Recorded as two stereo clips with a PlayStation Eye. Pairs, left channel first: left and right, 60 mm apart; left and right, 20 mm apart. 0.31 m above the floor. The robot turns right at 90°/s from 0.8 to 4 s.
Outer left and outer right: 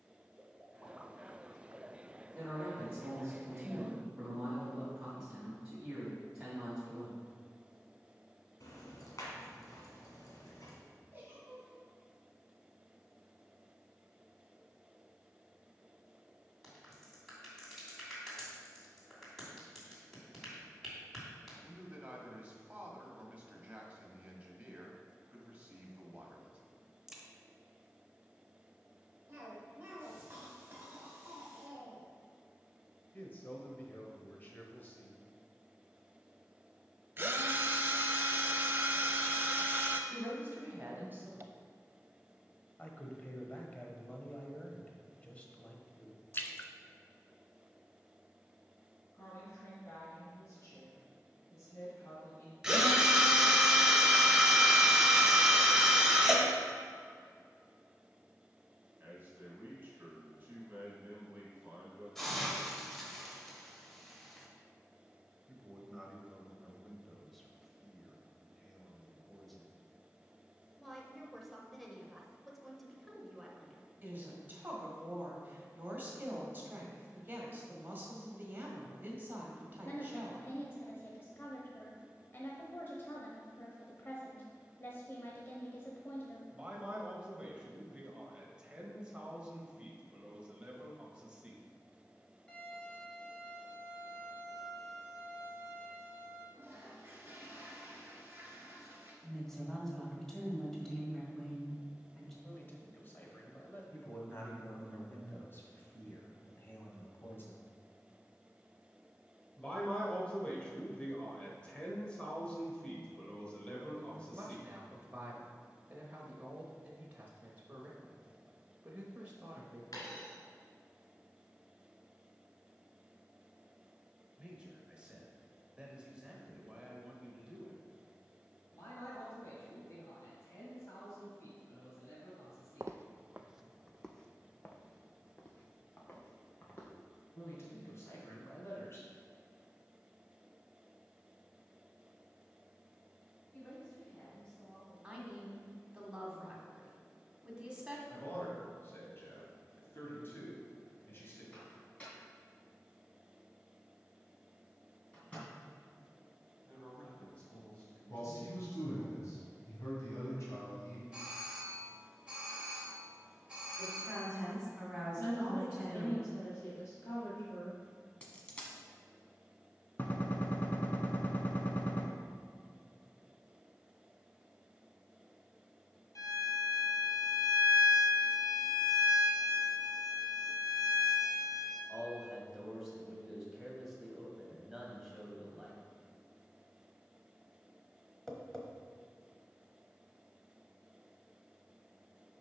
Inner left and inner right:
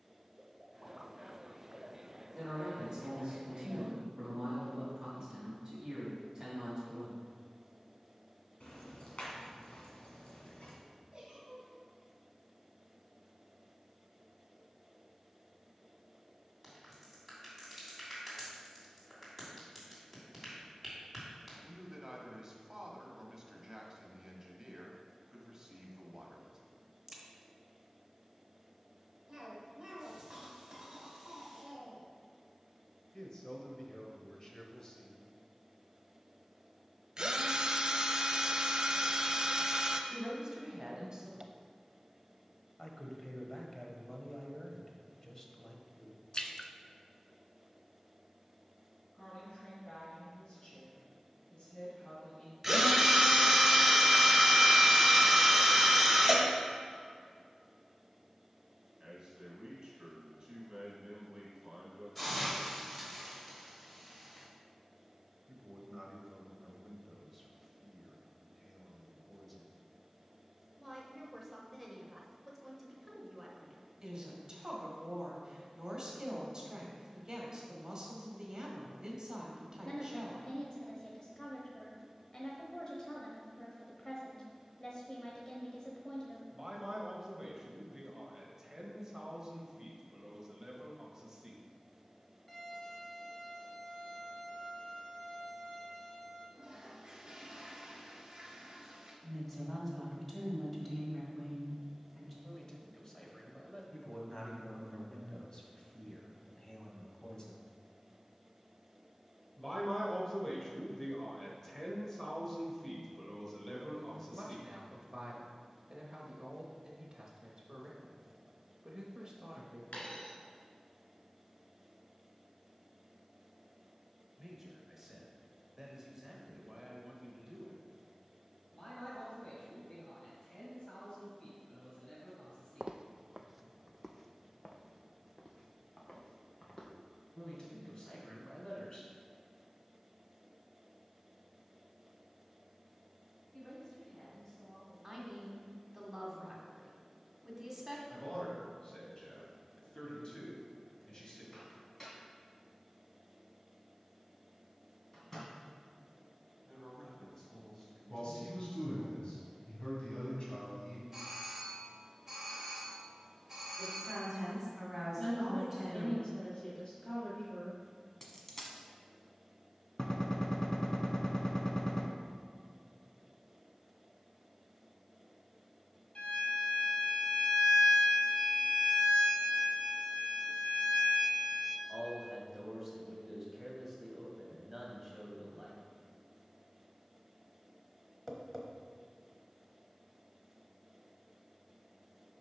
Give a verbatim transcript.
In our rapids, almost cumulative from a mile above Cockestown to Erie, ten miles below. Knew that either his father or Mister Jackson, the engineer, could receive the wireless. He had seldom beheld a more cheerful scene. He raised her head and said, I could pay her back out of the money I earned, just like you. Harding shrank back into his chair, his head huddling in. As they reached her, the two men nimbly climbed up. People would not even open their windows for fear of inhaling the poison. Why, you're worse off than any of us. What's going to become of you, I wonder? It is a tug of war. Your skill and strength against the muscles of the animal inside your tight None shell. None of us has as yet discovered birth, and I prefer to tell nothing of her for the present, lest we might again be disappointed of... By my observation, we are at ten thousand feet below the level of the sea. And then Sir Lancelot returned unto Dame Bragwaine. I was willing to give ciphering, but let people would not even open their windows for fear of inhaling the poison. By my observation, we are at ten thousand feet below the level of the sea. Much now looked by them, and at how the Old and New Testaments were written. But who first thought of Great Britain? Major, I said, that is exactly why I want you to do it. By my observation, we are at ten thousand feet below the level of the sea. Willing to think of ciphering by letters. He raised her head and saw... I mean, the love rivalry. With the especial... I bought her, said Jeff, at thirty-two, and she's sitting... There are rapids almost... Whilst he was doing this, he heard the other child eat... Its contents aroused None all the terror. None of us had as yet discovered her. All had doors and windows carelessly open, and none showed a light.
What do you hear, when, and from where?
0.4 s a pop: 5° left (ahead or behind), 0.7 m; by 1.8 s 85° right, 0.7 m
2.3 s a man speaking: 170° right, 2 m; by 7.2 s 20° right, 2 m
8.6 s ticking: 70° left (ahead or behind), 1.9 m
11.1 s a giggle: 35° right (ahead or behind), 2 m
16.6 s a crack: 5° left (ahead or behind), 3 m
21.6 s a man speaking: 25° right (ahead or behind), 1.3 m
27.1 s a crack: 5° right (ahead or behind), 1.1 m
29.3 s a cough: 20° right (ahead or behind), 1.9 m
33.1 s a man speaking: 30° left (ahead or behind), 1.0 m
37.2 s a drill: 35° right (ahead or behind), 0.5 m
40.1 s a woman speaking: 30° right (ahead or behind), 1.6 m
41.4 s tapping: 40° right (ahead or behind), 0.5 m
42.8 s a man speaking: 25° left (ahead or behind), 1.1 m
46.3 s a splash: 40° left (ahead or behind), 0.6 m
49.1 s a woman speaking: 45° left (ahead or behind), 3 m
52.6 s a drill: 10° right (ahead or behind), 1.1 m
59.0 s a man speaking: 30° right (ahead or behind), 2.5 m
62.1 s a hiss: 5° left (ahead or behind), 1.6 m
65.5 s a man speaking: centre (ahead or behind), 1.3 m
70.8 s a woman speaking: centre (ahead or behind), 0.9 m
74.0 s a woman speaking: 30° right (ahead or behind), 1.7 m
79.8 s a woman speaking: 40° left (ahead or behind), 1.0 m
86.5 s a man speaking: 20° right (ahead or behind), 1.1 m
92.5 s a violin: 15° left (ahead or behind), 2.5 m
96.5 s a toilet flushing: 30° right (ahead or behind), 1.9 m
99.2 s a woman speaking: 5° left (ahead or behind), 1.9 m
102.4 s a man speaking: 30° left (ahead or behind), 1.2 m
103.9 s a man speaking: 40° left (ahead or behind), 1.7 m
109.6 s a man speaking: 20° left (ahead or behind), 1.4 m
114.0 s a man speaking: 25° right (ahead or behind), 1.0 m
119.9 s a dropped coin: 80° left, 1.8 m
124.4 s a man speaking: 15° right (ahead or behind), 1.3 m
128.7 s a man speaking: 50° left (ahead or behind), 2 m
132.8 s footsteps: 55° right (ahead or behind), 0.5 m; by 136.9 s 35° left (ahead or behind), 2.5 m
137.3 s a man speaking: 45° left (ahead or behind), 2.5 m
143.5 s a woman speaking: 15° left (ahead or behind), 2.5 m
145.0 s a woman speaking: 15° right (ahead or behind), 1.8 m
148.1 s a man speaking: 40° left (ahead or behind), 2 m
151.5 s a microwave: 20° left (ahead or behind), 2.5 m
156.7 s a man speaking: 20° left (ahead or behind), 2.5 m
158.1 s a man speaking: 50° left (ahead or behind), 2 m
161.1 s a doorbell: 20° right (ahead or behind), 1.3 m
163.8 s a woman speaking: 10° right (ahead or behind), 2 m
165.2 s a woman speaking: 50° left (ahead or behind), 1.3 m
168.2 s a dropped coin: 20° left (ahead or behind), 1.1 m
170.0 s a gunshot: 30° left (ahead or behind), 0.8 m
176.2 s a violin: 70° left (ahead or behind), 1.3 m
181.9 s a man speaking: 5° right (ahead or behind), 2 m
188.3 s tapping: 10° left (ahead or behind), 1.1 m